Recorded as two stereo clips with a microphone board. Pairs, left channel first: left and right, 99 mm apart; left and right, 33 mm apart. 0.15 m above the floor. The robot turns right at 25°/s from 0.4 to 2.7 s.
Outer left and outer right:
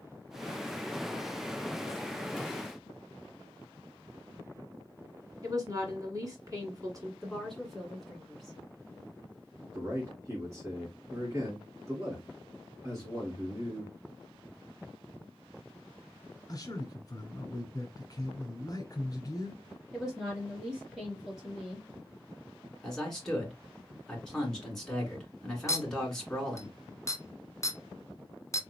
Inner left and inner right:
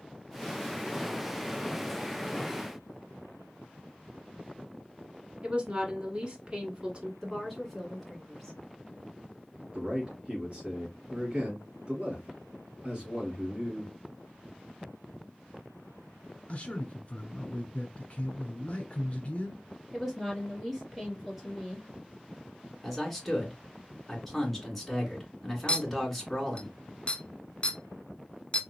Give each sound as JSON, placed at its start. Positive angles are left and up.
{"t": 5.4, "sound": "a woman speaking", "side_deg": -35, "distance_m": 1.5}
{"t": 7.2, "sound": "a woman speaking", "side_deg": 0, "distance_m": 1.8}
{"t": 9.7, "sound": "a man speaking", "side_deg": -30, "distance_m": 2.0}
{"t": 16.5, "sound": "a man speaking", "side_deg": 40, "distance_m": 1.5}
{"t": 19.9, "sound": "a woman speaking", "side_deg": -5, "distance_m": 2.5}
{"t": 22.8, "sound": "a man speaking", "side_deg": 5, "distance_m": 1.7}
{"t": 25.7, "sound": "a clink", "side_deg": 30, "distance_m": 0.7}